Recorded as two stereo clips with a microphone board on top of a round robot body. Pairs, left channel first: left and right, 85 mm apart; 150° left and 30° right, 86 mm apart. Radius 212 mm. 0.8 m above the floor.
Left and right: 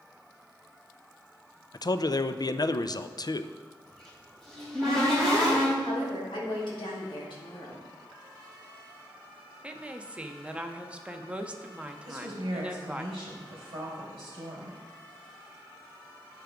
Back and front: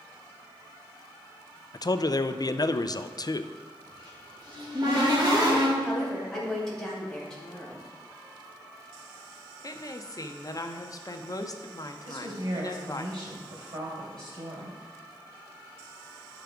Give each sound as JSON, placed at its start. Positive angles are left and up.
{"t": 1.7, "sound": "a man speaking", "azimuth_deg": 120, "distance_m": 0.6}
{"t": 3.9, "sound": "a cupboard door", "azimuth_deg": 5, "distance_m": 2.5}
{"t": 5.8, "sound": "a woman speaking", "azimuth_deg": 65, "distance_m": 3.0}
{"t": 9.6, "sound": "a woman speaking", "azimuth_deg": -165, "distance_m": 0.7}
{"t": 12.0, "sound": "a woman speaking", "azimuth_deg": -60, "distance_m": 3.5}